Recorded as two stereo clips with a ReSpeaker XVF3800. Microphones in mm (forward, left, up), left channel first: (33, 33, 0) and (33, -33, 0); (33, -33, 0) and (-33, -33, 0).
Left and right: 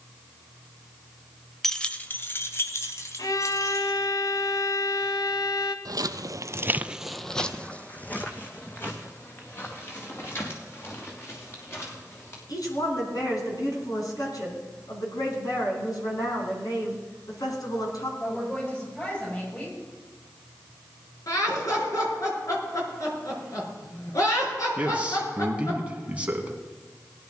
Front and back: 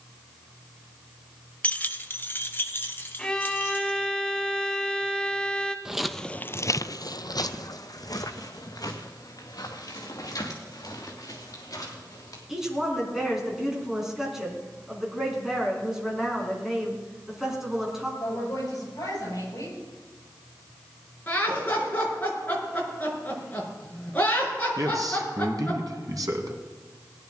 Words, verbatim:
Each one that bears the beautiful escutcheon of the great baron whose renown and name the festival of Talk. Well, we're going to surprise them, ain't we? Yes, indeed, he said.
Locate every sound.
1.6 s keys jangling: 10° left, 0.6 m; by 4.1 s 55° left, 2.5 m
3.2 s a violin: 75° left, 0.8 m
5.8 s footsteps: 100° right, 0.7 m; by 12.4 s 40° left, 4.5 m
12.5 s a woman speaking: 95° left, 3.5 m
18.2 s a woman speaking: 30° left, 7.5 m
21.3 s laughter: 65° left, 5 m
24.8 s a man speaking: 155° right, 2 m